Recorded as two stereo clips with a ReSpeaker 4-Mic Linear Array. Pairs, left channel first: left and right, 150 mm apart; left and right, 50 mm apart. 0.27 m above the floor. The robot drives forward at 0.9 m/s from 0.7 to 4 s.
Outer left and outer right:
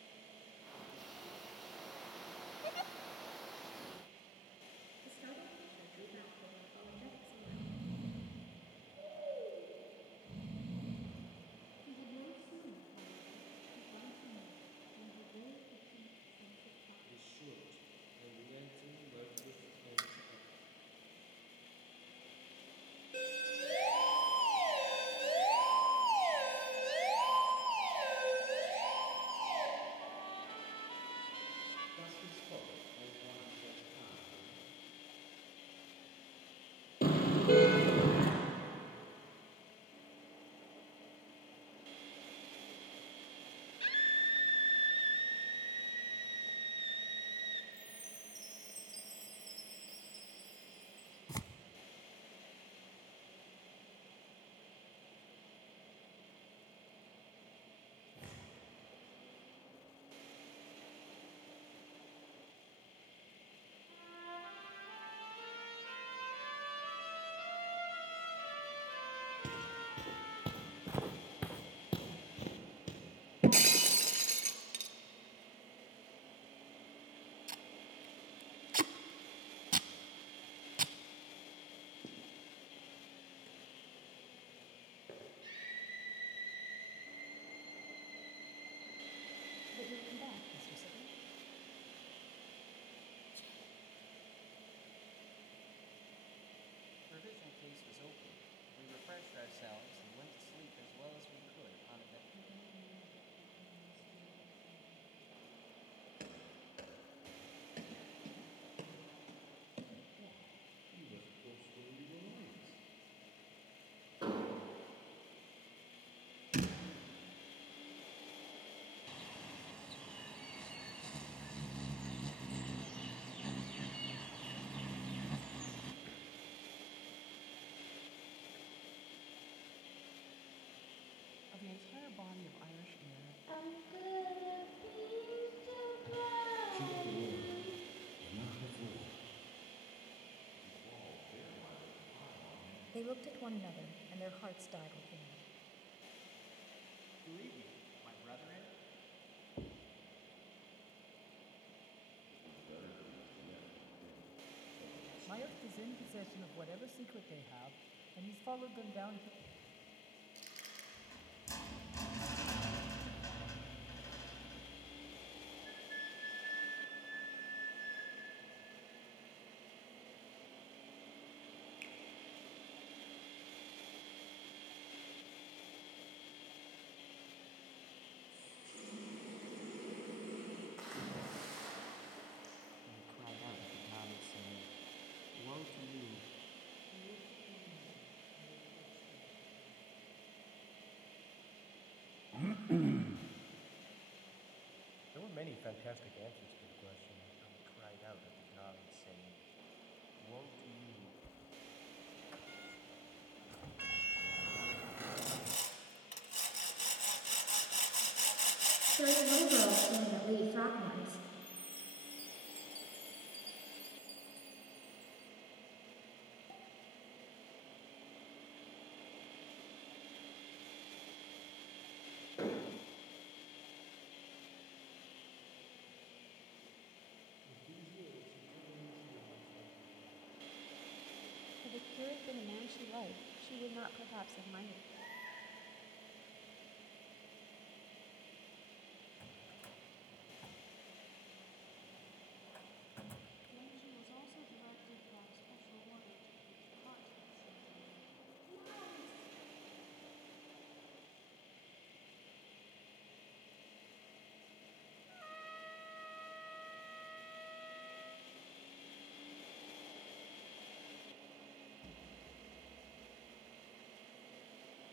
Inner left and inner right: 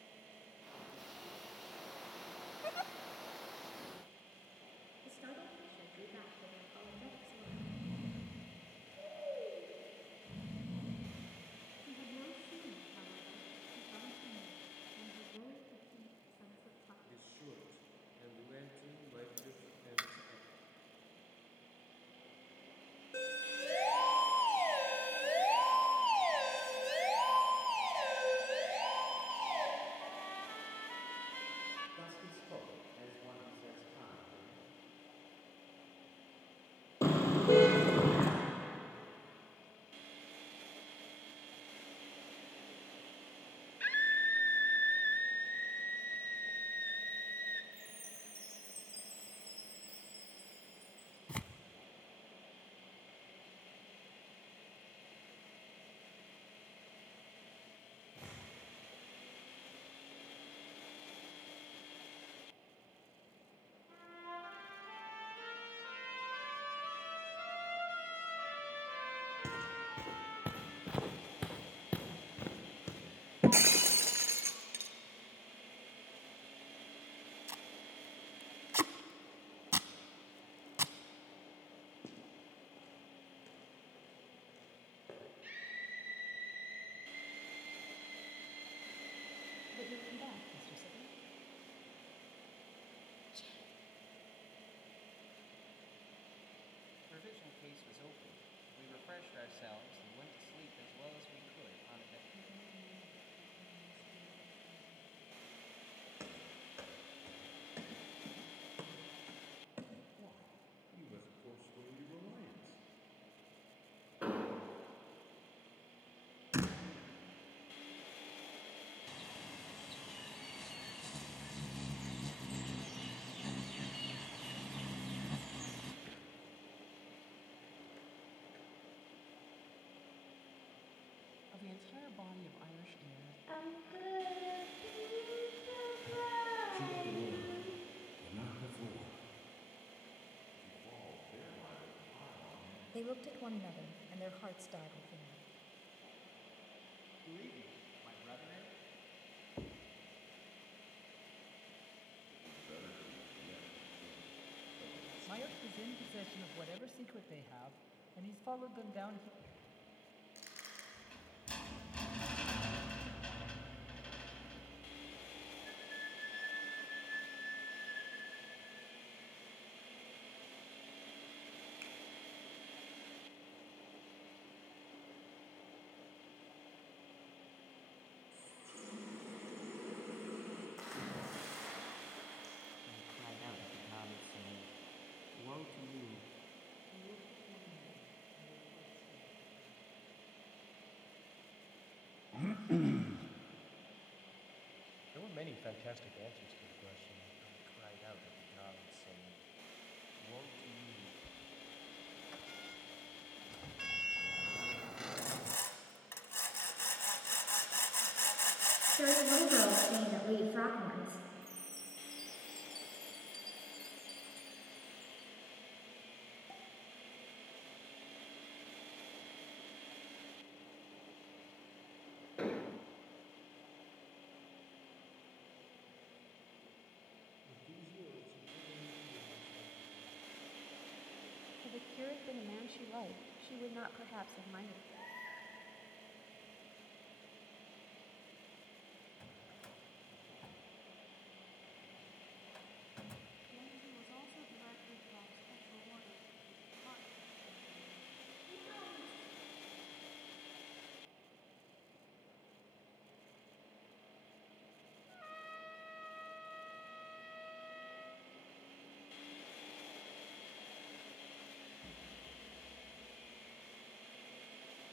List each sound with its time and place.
2.6 s a giggle: 45° left (ahead or behind), 0.7 m; by 2.9 s 50° left (ahead or behind), 0.6 m
5.0 s a woman speaking: 70° right (ahead or behind), 4.5 m
6.8 s snoring: 40° right (ahead or behind), 6 m
11.8 s a woman speaking: 55° left (ahead or behind), 2.5 m
17.1 s a man speaking: 45° right (ahead or behind), 4 m
19.4 s a pop: 30° right (ahead or behind), 1.0 m
23.1 s a siren: 65° left (ahead or behind), 3.5 m; by 29.7 s 25° right (ahead or behind), 5 m
30.0 s a trumpet: 35° left (ahead or behind), 1.8 m
32.0 s a man speaking: 45° right (ahead or behind), 6.5 m
37.0 s a car horn: 85° left, 4 m
43.8 s a scream: 40° left (ahead or behind), 1.7 m
47.7 s a chime: 55° right (ahead or behind), 3.5 m
51.3 s tearing paper: 25° left (ahead or behind), 0.6 m
58.1 s tearing paper: 90° left, 9.5 m
63.9 s a trumpet: 45° right (ahead or behind), 8.5 m
69.4 s footsteps: 60° right (ahead or behind), 3 m; by 73.0 s 60° left (ahead or behind), 3 m
73.4 s breaking glass: 55° right (ahead or behind), 1.1 m
77.5 s tape being pulled: 65° right (ahead or behind), 0.5 m
82.0 s footsteps: 55° left (ahead or behind), 4 m; by 85.2 s 80° left, 8 m
85.4 s a scream: 30° right (ahead or behind), 6.5 m
89.7 s a woman speaking: 25° right (ahead or behind), 1.8 m
93.3 s whispering: 15° left (ahead or behind), 1.7 m
97.0 s a man speaking: 25° right (ahead or behind), 1.6 m
102.3 s a woman speaking: 50° right (ahead or behind), 6.5 m
106.2 s running footsteps: 70° right (ahead or behind), 4.5 m; by 110.0 s 45° right (ahead or behind), 3 m
110.2 s a man speaking: 60° right (ahead or behind), 5 m
114.2 s an explosion: 30° right (ahead or behind), 2.5 m
116.5 s a door slam: 70° right (ahead or behind), 1.6 m
119.1 s a bird: 5° left (ahead or behind), 1.0 m
126.0 s a sliding door: 10° left (ahead or behind), 2.5 m
131.5 s a woman speaking: 5° left (ahead or behind), 1.7 m
133.5 s singing: 35° left (ahead or behind), 0.8 m
136.7 s a man speaking: 45° right (ahead or behind), 5.5 m
140.5 s a man speaking: 75° left (ahead or behind), 6 m
142.9 s a woman speaking: centre (ahead or behind), 1.3 m
147.2 s a man speaking: 5° left (ahead or behind), 3 m
149.6 s a thud: 65° left (ahead or behind), 1.2 m
152.3 s a man speaking: 75° right (ahead or behind), 5 m
155.3 s a man speaking: 20° right (ahead or behind), 1.2 m
159.4 s ticking: 55° right (ahead or behind), 4 m
160.9 s a rattle: 20° left (ahead or behind), 1.9 m
165.7 s a flute: 15° left (ahead or behind), 5 m
171.8 s a finger snap: 65° right (ahead or behind), 2.5 m
178.3 s a running tap: 60° right (ahead or behind), 8.5 m
180.8 s a splash: 5° left (ahead or behind), 8 m
182.9 s a man speaking: 30° right (ahead or behind), 2.0 m
186.9 s a woman speaking: 35° right (ahead or behind), 7 m
192.3 s throat clearing: 10° right (ahead or behind), 1.3 m
195.1 s a man speaking: 15° left (ahead or behind), 1.4 m
197.4 s a man speaking: 5° right (ahead or behind), 1.7 m
201.2 s a sliding door: 15° right (ahead or behind), 0.6 m
205.2 s sawing: 55° left (ahead or behind), 1.2 m
209.0 s a woman speaking: 25° right (ahead or behind), 4.5 m
211.4 s a chime: 10° left (ahead or behind), 0.8 m
216.5 s a pop: 70° left (ahead or behind), 4 m
222.4 s an explosion: 25° left (ahead or behind), 0.7 m
227.4 s a man speaking: 65° right (ahead or behind), 4.5 m
231.6 s a woman speaking: 30° right (ahead or behind), 1.1 m
234.9 s a baby crying: 80° left, 8 m
239.2 s a drawer: 15° left (ahead or behind), 0.7 m
243.5 s a woman speaking: 40° left (ahead or behind), 2 m
248.5 s a child speaking: 40° left (ahead or behind), 5 m
255.1 s a trumpet: 5° left (ahead or behind), 1.5 m
261.8 s an explosion: 50° right (ahead or behind), 1.2 m